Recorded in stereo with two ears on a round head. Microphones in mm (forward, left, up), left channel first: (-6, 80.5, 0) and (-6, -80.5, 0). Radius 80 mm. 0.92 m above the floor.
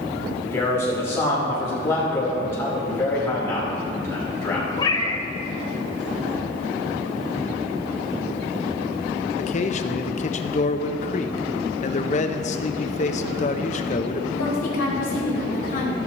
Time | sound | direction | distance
0.4 | a man speaking | 15° left (ahead or behind) | 4.5 m
4.8 | a cat meowing | 20° left (ahead or behind) | 0.8 m
9.4 | a man speaking | 40° left (ahead or behind) | 0.6 m
14.3 | a woman speaking | 50° left (ahead or behind) | 3 m